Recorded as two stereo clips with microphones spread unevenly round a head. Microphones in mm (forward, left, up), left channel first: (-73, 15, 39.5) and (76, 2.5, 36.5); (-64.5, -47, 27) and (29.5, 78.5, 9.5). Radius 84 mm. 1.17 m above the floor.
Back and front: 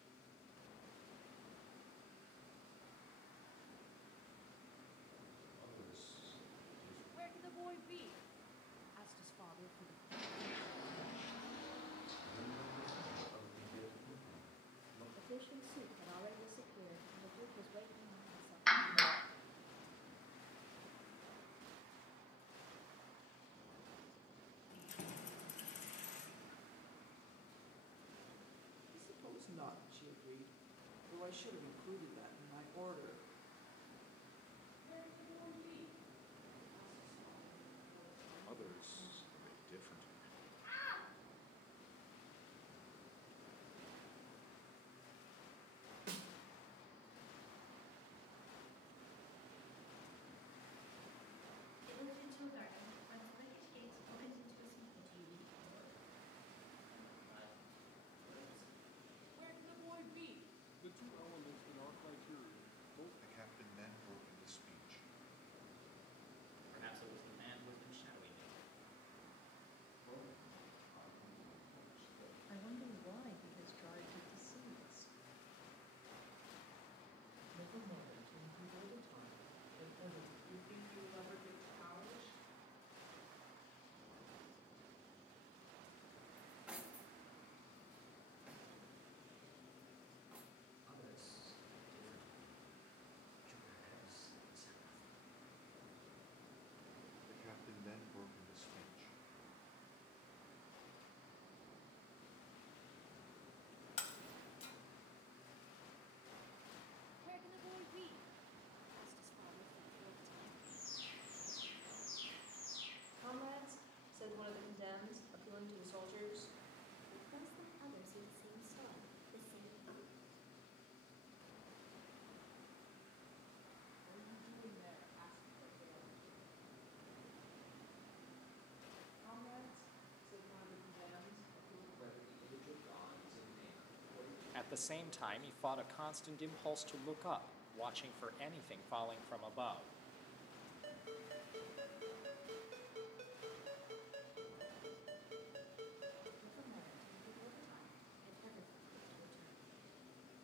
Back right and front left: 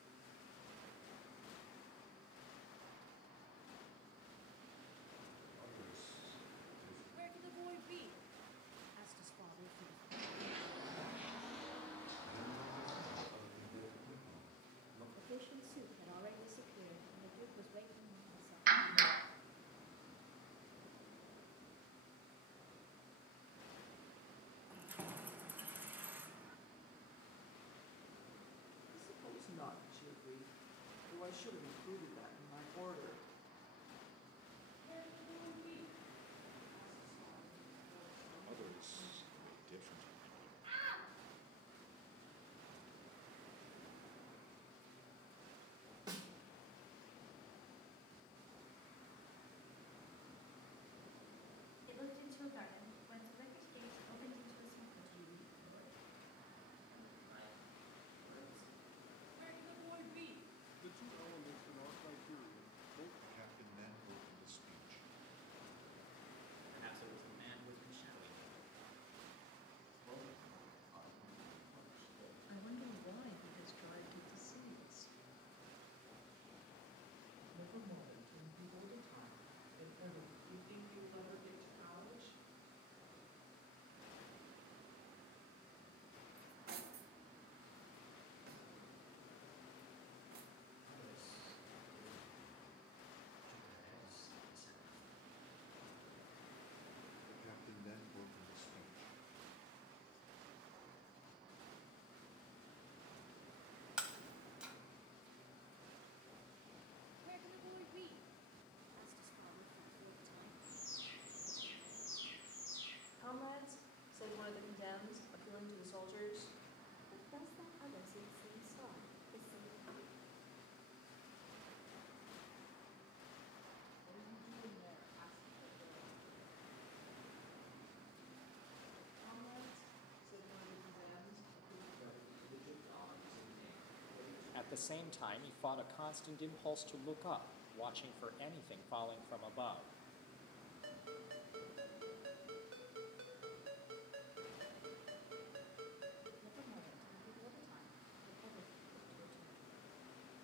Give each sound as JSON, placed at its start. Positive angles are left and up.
{"t": 5.6, "sound": "a man speaking", "azimuth_deg": 125, "distance_m": 5.5}
{"t": 7.2, "sound": "a woman speaking", "azimuth_deg": 95, "distance_m": 0.7}
{"t": 10.1, "sound": "running footsteps", "azimuth_deg": 75, "distance_m": 1.7}
{"t": 12.2, "sound": "a man speaking", "azimuth_deg": 115, "distance_m": 3.0}
{"t": 15.2, "sound": "a woman speaking", "azimuth_deg": 50, "distance_m": 0.8}
{"t": 18.7, "sound": "a clap", "azimuth_deg": 90, "distance_m": 0.9}
{"t": 24.7, "sound": "keys jangling", "azimuth_deg": 135, "distance_m": 0.6}
{"t": 28.9, "sound": "a woman speaking", "azimuth_deg": -55, "distance_m": 1.1}
{"t": 34.8, "sound": "a woman speaking", "azimuth_deg": 180, "distance_m": 5.0}
{"t": 38.5, "sound": "a man speaking", "azimuth_deg": 95, "distance_m": 0.8}
{"t": 40.6, "sound": "a shout", "azimuth_deg": 105, "distance_m": 2.5}
{"t": 46.1, "sound": "a snare drum", "azimuth_deg": -15, "distance_m": 1.3}
{"t": 51.9, "sound": "a woman speaking", "azimuth_deg": 165, "distance_m": 4.5}
{"t": 54.9, "sound": "a man speaking", "azimuth_deg": 55, "distance_m": 5.5}
{"t": 59.4, "sound": "a woman speaking", "azimuth_deg": 55, "distance_m": 2.0}
{"t": 60.8, "sound": "a man speaking", "azimuth_deg": -160, "distance_m": 0.6}
{"t": 63.2, "sound": "a man speaking", "azimuth_deg": 80, "distance_m": 1.6}
{"t": 66.7, "sound": "a man speaking", "azimuth_deg": 20, "distance_m": 2.5}
{"t": 70.0, "sound": "a man speaking", "azimuth_deg": 130, "distance_m": 5.0}
{"t": 72.5, "sound": "a woman speaking", "azimuth_deg": -110, "distance_m": 1.3}
{"t": 77.5, "sound": "a woman speaking", "azimuth_deg": 45, "distance_m": 3.5}
{"t": 80.4, "sound": "a woman speaking", "azimuth_deg": 90, "distance_m": 6.0}
{"t": 86.4, "sound": "cutlery clinking", "azimuth_deg": 75, "distance_m": 0.9}
{"t": 90.9, "sound": "a man speaking", "azimuth_deg": -90, "distance_m": 4.5}
{"t": 97.3, "sound": "a man speaking", "azimuth_deg": -90, "distance_m": 1.0}
{"t": 104.0, "sound": "breaking glass", "azimuth_deg": 145, "distance_m": 1.2}
{"t": 107.2, "sound": "a woman speaking", "azimuth_deg": 35, "distance_m": 0.9}
{"t": 110.6, "sound": "an alarm", "azimuth_deg": 160, "distance_m": 3.5}
{"t": 113.2, "sound": "a woman speaking", "azimuth_deg": -60, "distance_m": 2.5}
{"t": 117.3, "sound": "a woman speaking", "azimuth_deg": -20, "distance_m": 1.8}
{"t": 119.9, "sound": "knocking", "azimuth_deg": 140, "distance_m": 5.0}
{"t": 124.0, "sound": "a woman speaking", "azimuth_deg": -65, "distance_m": 1.1}
{"t": 129.2, "sound": "a woman speaking", "azimuth_deg": -105, "distance_m": 2.5}
{"t": 131.9, "sound": "a man speaking", "azimuth_deg": 85, "distance_m": 5.5}
{"t": 134.5, "sound": "a man speaking", "azimuth_deg": -90, "distance_m": 0.6}
{"t": 140.8, "sound": "a ringtone", "azimuth_deg": 40, "distance_m": 1.0}
{"t": 146.4, "sound": "a woman speaking", "azimuth_deg": -5, "distance_m": 1.7}